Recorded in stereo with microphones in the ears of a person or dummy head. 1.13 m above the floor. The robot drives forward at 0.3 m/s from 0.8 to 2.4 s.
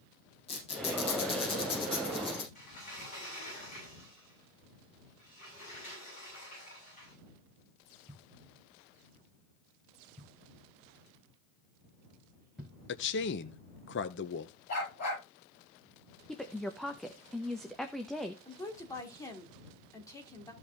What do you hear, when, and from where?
0.5 s a squeak: 30° left (ahead or behind), 6 m
2.5 s a sliding door: 40° left (ahead or behind), 8.5 m
8.1 s a thud: centre (ahead or behind), 5 m
12.9 s a man speaking: 60° left (ahead or behind), 0.8 m
14.7 s a dog barking: 45° left (ahead or behind), 7 m
16.3 s a woman speaking: 5° left (ahead or behind), 1.0 m
18.4 s a woman speaking: 20° left (ahead or behind), 2.5 m